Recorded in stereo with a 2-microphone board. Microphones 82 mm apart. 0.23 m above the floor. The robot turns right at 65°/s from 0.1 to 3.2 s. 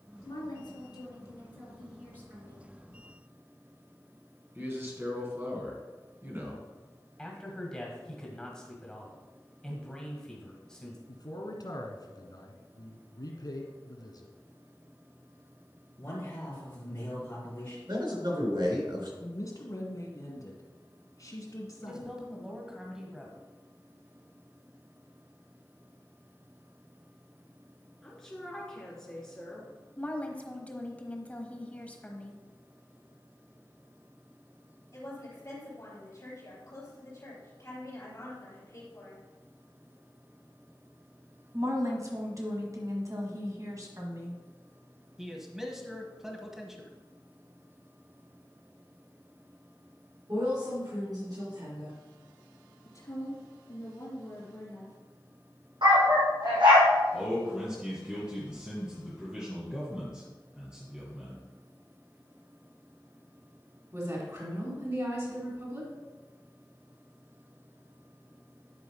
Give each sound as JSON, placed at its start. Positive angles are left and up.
{"t": 0.2, "sound": "a woman speaking", "azimuth_deg": 75, "distance_m": 3.5}
{"t": 4.5, "sound": "a man speaking", "side_deg": -30, "distance_m": 2.5}
{"t": 7.2, "sound": "a man speaking", "side_deg": 10, "distance_m": 1.7}
{"t": 11.1, "sound": "a man speaking", "side_deg": 55, "distance_m": 2.0}
{"t": 16.0, "sound": "a man speaking", "side_deg": 25, "distance_m": 3.5}
{"t": 17.9, "sound": "a man speaking", "side_deg": -65, "distance_m": 2.5}
{"t": 19.2, "sound": "a woman speaking", "side_deg": 45, "distance_m": 1.9}
{"t": 21.8, "sound": "a woman speaking", "side_deg": -5, "distance_m": 1.4}
{"t": 28.0, "sound": "a woman speaking", "side_deg": 5, "distance_m": 3.0}
{"t": 30.0, "sound": "a woman speaking", "side_deg": 15, "distance_m": 1.0}
{"t": 34.9, "sound": "a woman speaking", "side_deg": 35, "distance_m": 3.5}
{"t": 41.5, "sound": "a woman speaking", "side_deg": -40, "distance_m": 1.6}
{"t": 45.2, "sound": "a man speaking", "side_deg": -5, "distance_m": 1.4}
{"t": 50.3, "sound": "a woman speaking", "side_deg": -55, "distance_m": 2.5}
{"t": 52.9, "sound": "a woman speaking", "side_deg": 40, "distance_m": 3.0}
{"t": 55.8, "sound": "a dog barking", "side_deg": -85, "distance_m": 4.0}
{"t": 57.1, "sound": "a man speaking", "side_deg": -10, "distance_m": 1.9}
{"t": 63.9, "sound": "a woman speaking", "side_deg": -40, "distance_m": 2.0}